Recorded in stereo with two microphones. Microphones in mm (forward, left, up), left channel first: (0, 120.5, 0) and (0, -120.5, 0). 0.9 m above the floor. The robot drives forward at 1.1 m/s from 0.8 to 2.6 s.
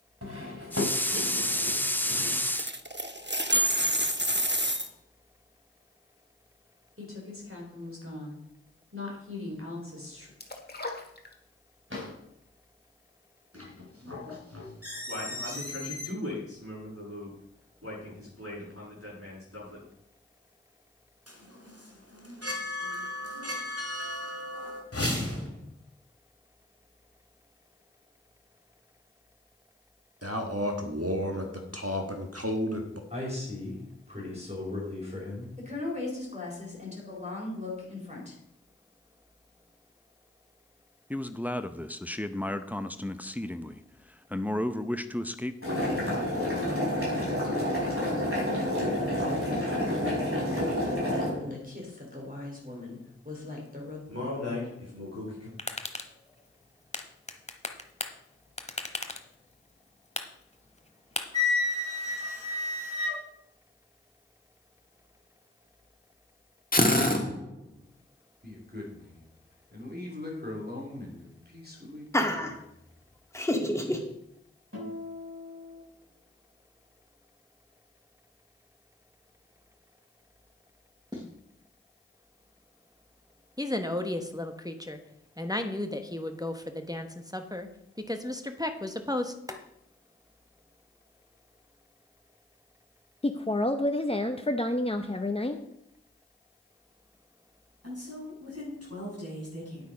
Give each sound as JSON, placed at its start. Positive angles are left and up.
{"t": 0.2, "sound": "cutlery clinking", "side_deg": -65, "distance_m": 4.0}
{"t": 2.5, "sound": "a dropped coin", "side_deg": -50, "distance_m": 0.6}
{"t": 7.0, "sound": "a woman speaking", "side_deg": -60, "distance_m": 3.5}
{"t": 10.4, "sound": "a splash", "side_deg": 40, "distance_m": 1.4}
{"t": 11.9, "sound": "a drawer", "side_deg": -55, "distance_m": 4.0}
{"t": 13.5, "sound": "a squeak", "side_deg": -65, "distance_m": 4.0}
{"t": 15.1, "sound": "a man speaking", "side_deg": -65, "distance_m": 7.5}
{"t": 21.3, "sound": "a chime", "side_deg": -70, "distance_m": 2.0}
{"t": 24.9, "sound": "a whoosh", "side_deg": 70, "distance_m": 2.0}
{"t": 30.2, "sound": "a man speaking", "side_deg": -70, "distance_m": 1.2}
{"t": 33.1, "sound": "a man speaking", "side_deg": -30, "distance_m": 4.0}
{"t": 35.6, "sound": "a woman speaking", "side_deg": -30, "distance_m": 4.0}
{"t": 41.1, "sound": "a man speaking", "side_deg": -5, "distance_m": 0.6}
{"t": 45.6, "sound": "boiling", "side_deg": -60, "distance_m": 5.5}
{"t": 51.4, "sound": "a woman speaking", "side_deg": -35, "distance_m": 3.5}
{"t": 54.1, "sound": "a man speaking", "side_deg": -80, "distance_m": 3.0}
{"t": 55.6, "sound": "tapping", "side_deg": 25, "distance_m": 1.0}
{"t": 61.3, "sound": "a flute", "side_deg": -25, "distance_m": 3.0}
{"t": 66.7, "sound": "a drill", "side_deg": 35, "distance_m": 1.4}
{"t": 68.4, "sound": "a man speaking", "side_deg": -40, "distance_m": 3.0}
{"t": 72.1, "sound": "laughter", "side_deg": 10, "distance_m": 1.8}
{"t": 74.7, "sound": "a guitar", "side_deg": -60, "distance_m": 5.5}
{"t": 81.1, "sound": "footsteps", "side_deg": -20, "distance_m": 3.5}
{"t": 83.6, "sound": "a woman speaking", "side_deg": -15, "distance_m": 1.0}
{"t": 89.5, "sound": "boiling", "side_deg": -15, "distance_m": 1.0}
{"t": 93.2, "sound": "a woman speaking", "side_deg": 25, "distance_m": 0.6}
{"t": 97.8, "sound": "a woman speaking", "side_deg": -75, "distance_m": 7.0}